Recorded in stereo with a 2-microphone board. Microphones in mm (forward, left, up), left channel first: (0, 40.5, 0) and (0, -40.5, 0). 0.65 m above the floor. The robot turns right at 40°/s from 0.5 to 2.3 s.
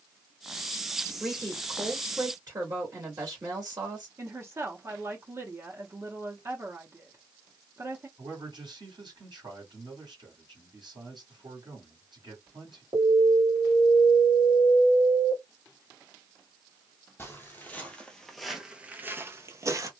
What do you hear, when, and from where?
1.2 s a woman speaking: 170° right, 1.6 m; by 4.1 s 125° right, 1.6 m
4.2 s a woman speaking: 35° right (ahead or behind), 0.8 m
8.2 s a man speaking: 65° right (ahead or behind), 1.7 m
12.9 s an alarm: 50° right (ahead or behind), 1.9 m
17.2 s footsteps: 25° left (ahead or behind), 1.2 m; by 19.9 s 45° right (ahead or behind), 0.9 m